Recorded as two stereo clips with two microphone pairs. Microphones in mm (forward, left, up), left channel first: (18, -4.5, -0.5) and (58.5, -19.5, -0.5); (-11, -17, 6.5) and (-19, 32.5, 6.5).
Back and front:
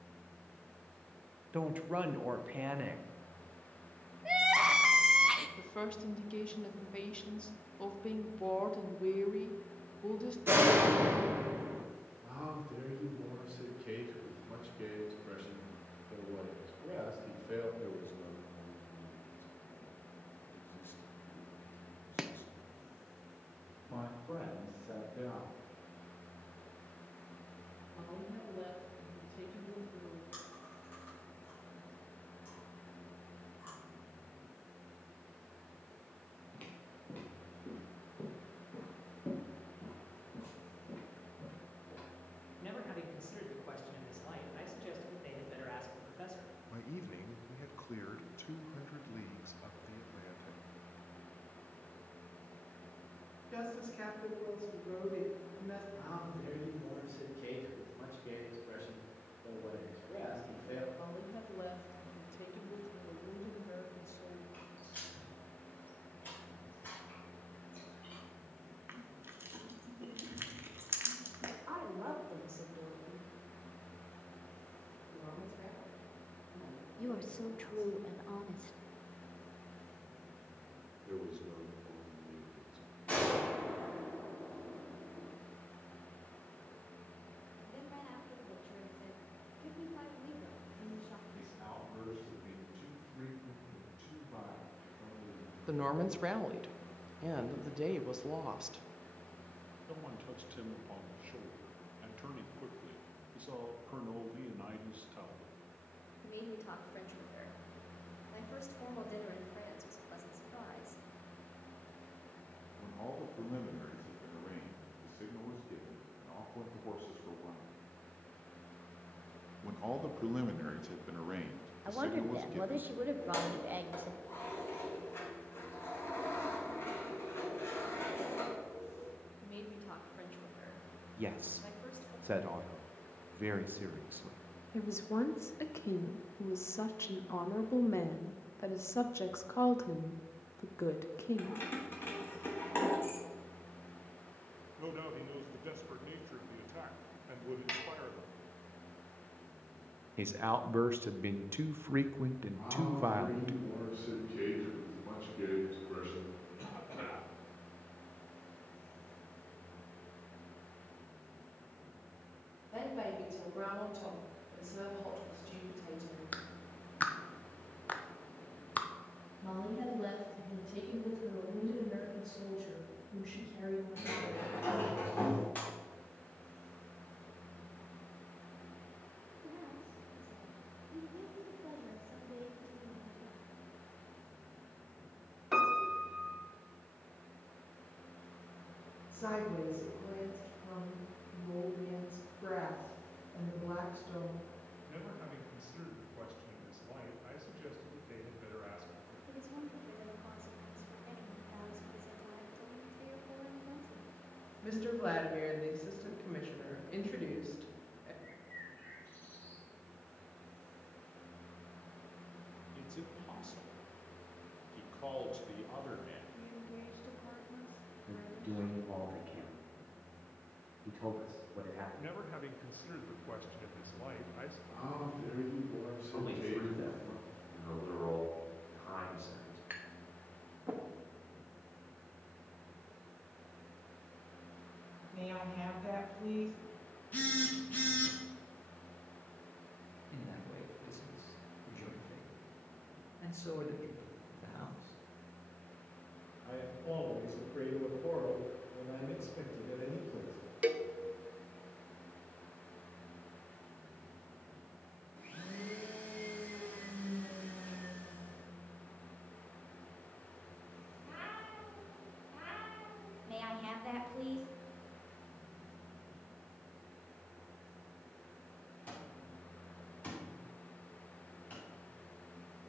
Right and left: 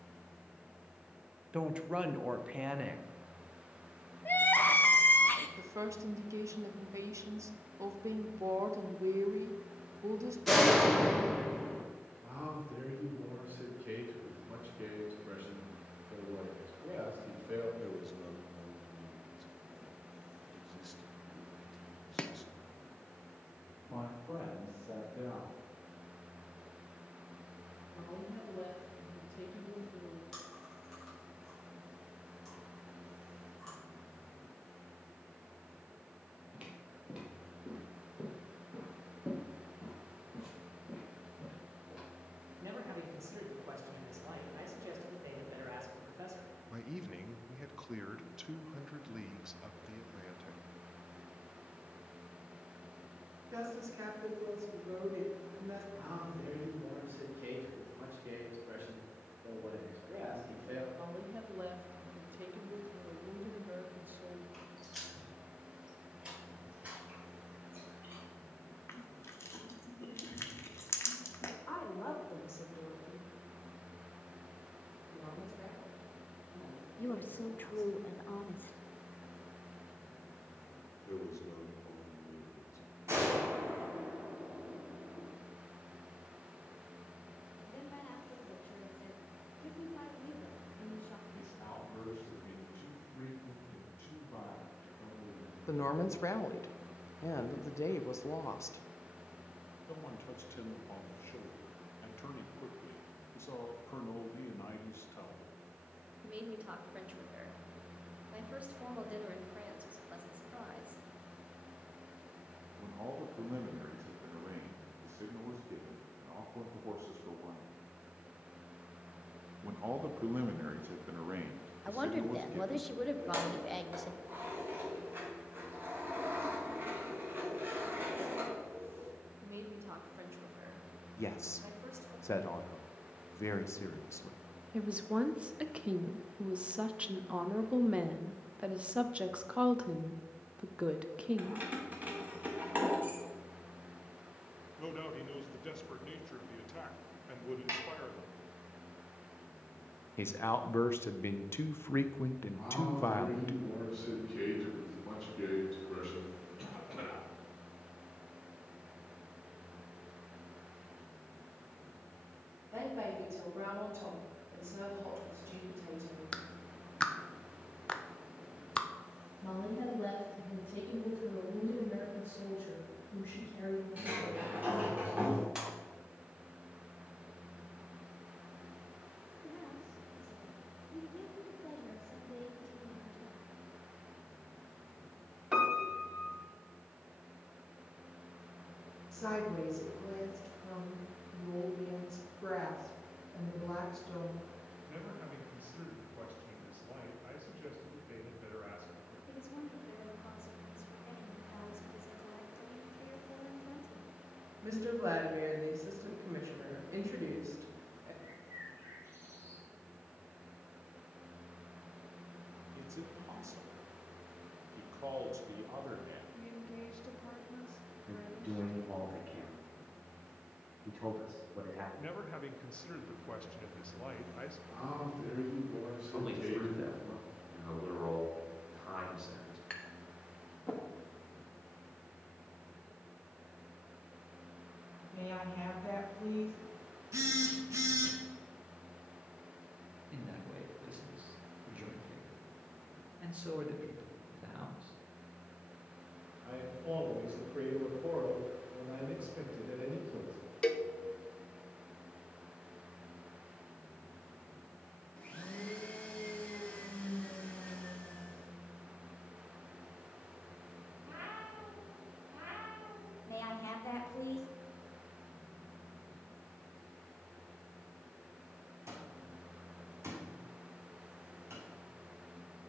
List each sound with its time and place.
1.5 s a woman speaking: 30° left, 0.7 m
4.2 s crying: 80° right, 0.6 m
5.6 s a woman speaking: 90° left, 0.8 m
10.5 s a door slam: 10° left, 1.7 m
12.2 s a man speaking: 45° left, 2 m
17.8 s a man speaking: 170° right, 1.0 m
22.2 s chopping: 65° right, 0.5 m
23.9 s a man speaking: 170° left, 3 m
27.9 s a woman speaking: 140° right, 1.8 m
30.3 s chewing: 160° right, 4 m
36.5 s footsteps: 140° left, 2.0 m; by 42.1 s 175° right, 6 m
42.6 s a man speaking: 90° left, 1.9 m
46.7 s a man speaking: 175° left, 0.5 m
53.5 s a woman speaking: 95° left, 1.9 m
55.9 s a man speaking: 145° left, 3 m
60.9 s a woman speaking: 150° left, 0.8 m
64.5 s footsteps: 160° right, 2.5 m; by 68.2 s 120° left, 3 m
68.9 s crushing: 50° right, 1.0 m
71.7 s a woman speaking: 40° right, 1.3 m
75.1 s a woman speaking: 165° right, 2.5 m
77.0 s a woman speaking: 135° right, 0.6 m
81.0 s a man speaking: 90° right, 1.4 m
83.1 s a gunshot: 110° left, 3.5 m
87.6 s a woman speaking: 140° right, 1.3 m
91.3 s a man speaking: 130° right, 1.7 m
95.7 s a woman speaking: 90° right, 0.6 m
99.9 s a man speaking: 70° right, 1.0 m
106.2 s a woman speaking: 160° left, 1.0 m
112.8 s a man speaking: 125° left, 0.8 m
119.6 s a man speaking: 55° left, 0.5 m
121.8 s a woman speaking: 10° left, 0.7 m
123.2 s keys jangling: 140° left, 1.7 m
129.4 s a woman speaking: 105° left, 1.0 m
131.2 s a man speaking: 60° right, 0.6 m
134.7 s a woman speaking: 165° left, 0.6 m
141.4 s keys jangling: 145° left, 1.4 m
144.8 s a man speaking: straight ahead, 0.8 m
147.7 s a snare drum: 90° left, 1.8 m
150.2 s a man speaking: 45° right, 0.5 m
152.5 s a man speaking: 160° right, 3 m
156.6 s a cough: straight behind, 3.5 m
162.7 s a woman speaking: 130° left, 3 m
166.3 s a clap: 150° right, 0.7 m
169.4 s a woman speaking: 125° right, 4 m
174.0 s a sliding door: 150° left, 2.5 m
175.6 s a pop: 165° left, 1.7 m
179.4 s a woman speaking: 5° right, 0.9 m
185.5 s a piano: 50° left, 1.4 m
189.1 s a woman speaking: 160° right, 1.7 m
194.9 s a man speaking: 45° left, 2 m
199.3 s a woman speaking: 45° right, 1.2 m
204.6 s a woman speaking: 90° left, 1.7 m
208.2 s a bird: 120° left, 2.5 m
212.7 s a man speaking: 90° left, 1.1 m
216.3 s a woman speaking: 150° right, 0.8 m
218.1 s a man speaking: 40° left, 1.3 m
222.0 s a man speaking: 150° right, 0.8 m
224.7 s a man speaking: 175° left, 4 m
226.1 s a man speaking: 175° left, 2.5 m
229.7 s tapping: 20° right, 1.3 m
235.1 s a woman speaking: 120° right, 3.5 m
237.1 s a phone buzzing: 110° left, 1.7 m
240.1 s a man speaking: 165° left, 1.5 m
246.4 s a man speaking: 160° left, 2.5 m
250.6 s a cowbell: 25° right, 0.7 m
255.2 s a blender: 145° right, 1.0 m
261.0 s a cat meowing: 90° left, 3 m
263.3 s a woman speaking: 90° right, 1.4 m
268.9 s an alarm clock: 110° left, 2.5 m